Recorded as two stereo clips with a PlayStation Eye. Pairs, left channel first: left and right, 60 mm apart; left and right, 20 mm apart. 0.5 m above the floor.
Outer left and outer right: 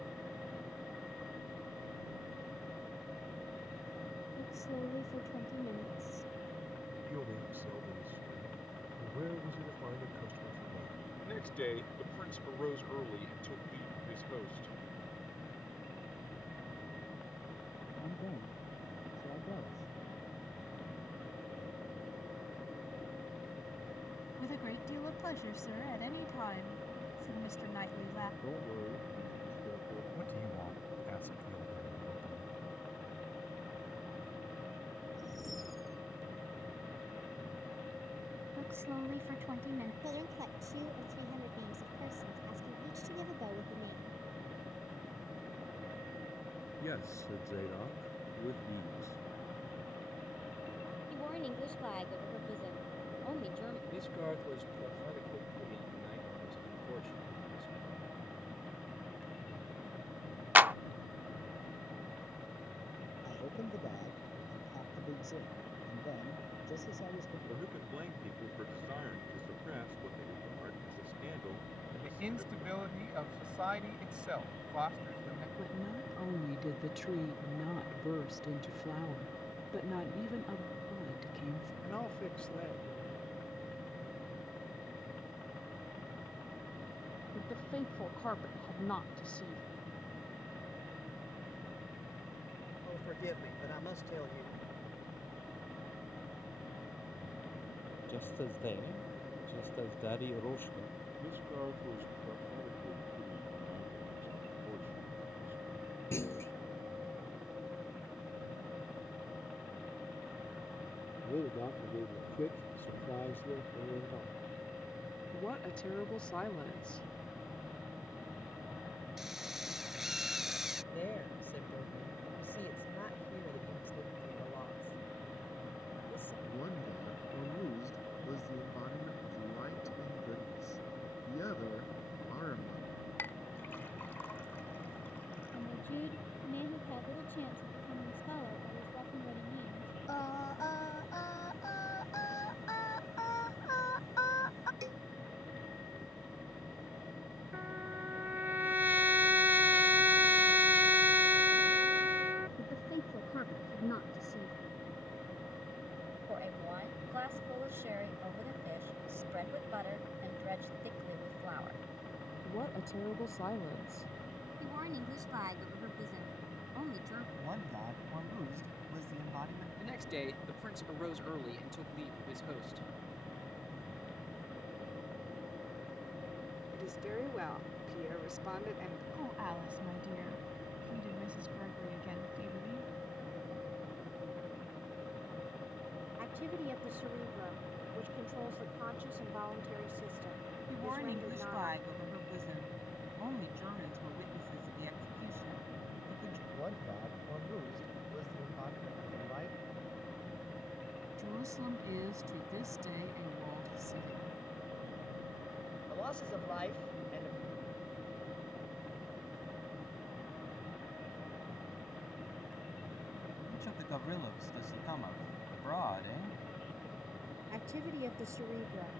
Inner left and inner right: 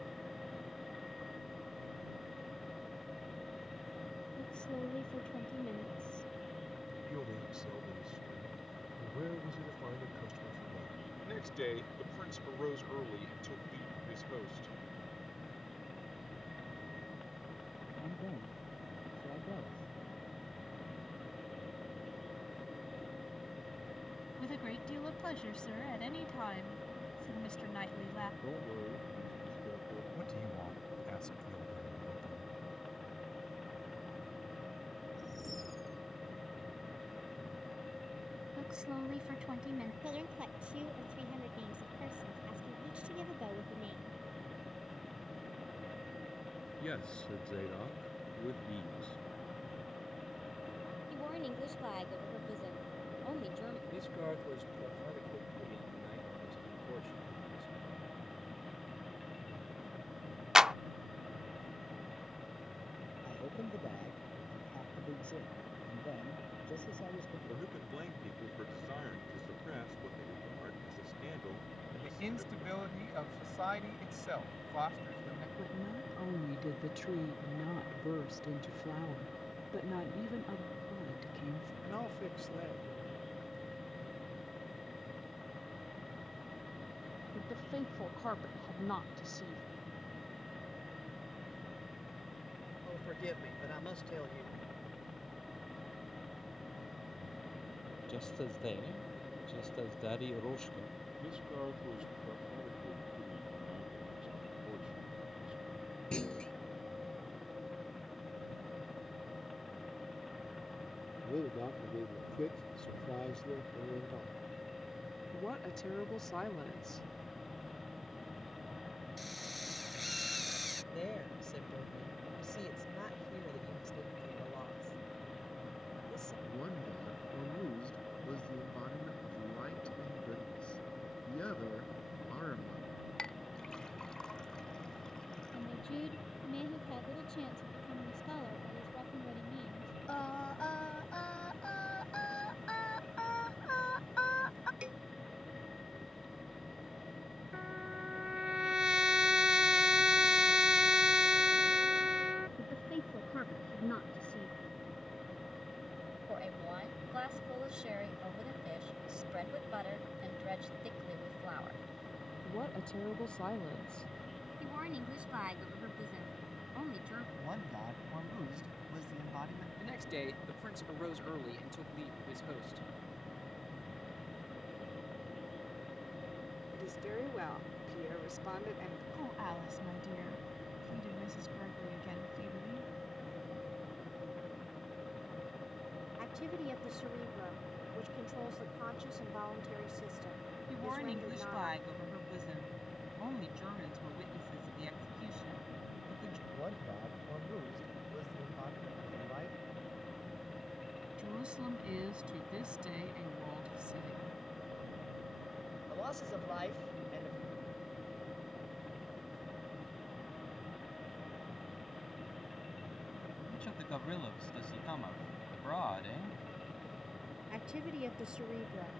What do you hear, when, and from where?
4.4 s a woman speaking: 60° left (ahead or behind)
7.0 s a man speaking: 35° right (ahead or behind)
11.2 s a man speaking: 25° left (ahead or behind)
18.0 s a man speaking: 65° left (ahead or behind)
24.4 s a woman speaking: 55° left (ahead or behind)
28.4 s a man speaking: 45° left (ahead or behind)
30.1 s a man speaking: 35° left (ahead or behind)
35.1 s a whoosh: centre (ahead or behind)
38.6 s a woman speaking: 45° right (ahead or behind)
40.0 s a woman speaking: 70° right (ahead or behind)
46.8 s a man speaking: 55° left (ahead or behind)
51.1 s a woman speaking: 15° left (ahead or behind)
53.9 s a man speaking: 5° left (ahead or behind)
60.5 s a clap: 30° right (ahead or behind)
63.2 s a man speaking: 85° left
67.5 s a man speaking: 30° right (ahead or behind)
72.0 s a man speaking: 20° right (ahead or behind)
75.6 s a woman speaking: centre (ahead or behind)
81.8 s a man speaking: 20° left (ahead or behind)
87.3 s a woman speaking: 20° left (ahead or behind)
92.8 s a man speaking: 55° left (ahead or behind)
98.1 s a man speaking: 35° left (ahead or behind)
101.2 s a man speaking: 40° right (ahead or behind)
106.1 s a clunk: 45° left (ahead or behind)
111.2 s a man speaking: 35° left (ahead or behind)
115.3 s a woman speaking: 20° left (ahead or behind)
119.2 s a drill: 5° right (ahead or behind)
120.9 s a woman speaking: 35° left (ahead or behind)
126.5 s a man speaking: 60° left (ahead or behind)
133.2 s a clink: 40° left (ahead or behind)
135.5 s a woman speaking: 35° left (ahead or behind)
140.1 s singing: 70° left (ahead or behind)
144.8 s a cowbell: 75° right (ahead or behind)
147.5 s a trumpet: 35° right (ahead or behind)
152.6 s a woman speaking: 75° left (ahead or behind)
156.3 s a woman speaking: 45° right (ahead or behind)
162.4 s a woman speaking: 60° left (ahead or behind)
164.6 s a woman speaking: 80° right
167.4 s a man speaking: 50° right (ahead or behind)
169.8 s a man speaking: 5° right (ahead or behind)
176.7 s a woman speaking: 10° right (ahead or behind)
179.1 s a woman speaking: 20° right (ahead or behind)
186.2 s a woman speaking: 35° right (ahead or behind)
190.7 s a woman speaking: 45° right (ahead or behind)
196.5 s a man speaking: 5° left (ahead or behind)
201.2 s a woman speaking: 60° right (ahead or behind)
205.9 s a man speaking: 20° left (ahead or behind)
213.5 s a man speaking: 60° left (ahead or behind)
217.5 s a woman speaking: 55° right (ahead or behind)